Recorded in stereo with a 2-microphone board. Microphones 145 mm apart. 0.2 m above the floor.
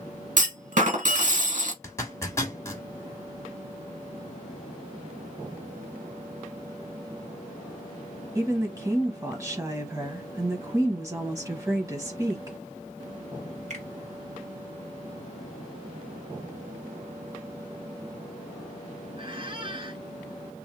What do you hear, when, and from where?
0.4 s a clunk: 60° right (ahead or behind), 0.6 m
1.8 s a zipper: 20° left (ahead or behind), 1.2 m
8.3 s a woman speaking: 20° right (ahead or behind), 1.0 m
13.7 s a finger snap: 60° right (ahead or behind), 1.7 m
19.2 s a squeak: 40° right (ahead or behind), 0.8 m